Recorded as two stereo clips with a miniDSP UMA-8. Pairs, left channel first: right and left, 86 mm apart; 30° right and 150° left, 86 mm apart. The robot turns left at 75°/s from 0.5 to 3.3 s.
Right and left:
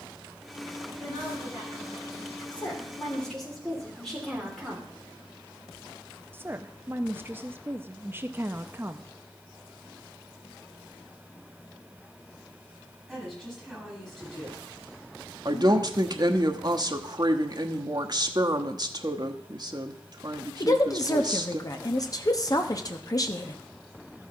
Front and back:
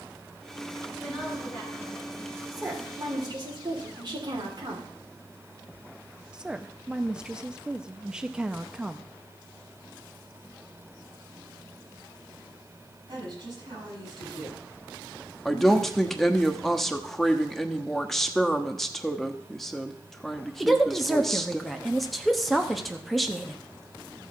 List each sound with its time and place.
1.0 s a woman speaking: 55° left, 4.5 m; by 2.3 s 45° right, 4.5 m
2.5 s a woman speaking: 115° right, 2.5 m; by 4.9 s 175° right, 2.5 m
6.3 s a woman speaking: 85° left, 0.6 m
13.1 s a woman speaking: 175° right, 8 m
15.4 s a woman speaking: 60° left, 1.1 m
20.6 s a woman speaking: 120° right, 1.0 m